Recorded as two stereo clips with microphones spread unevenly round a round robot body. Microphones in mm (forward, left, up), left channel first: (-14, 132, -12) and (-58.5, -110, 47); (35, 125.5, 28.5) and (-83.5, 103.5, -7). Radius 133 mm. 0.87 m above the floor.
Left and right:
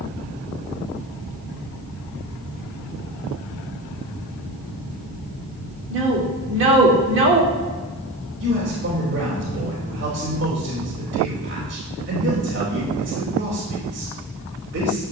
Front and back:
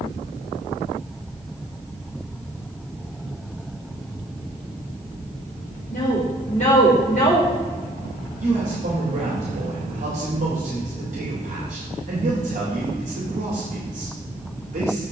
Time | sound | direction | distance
5.9 | a woman speaking | 50° right | 3 m
8.4 | a man speaking | 145° right | 3.5 m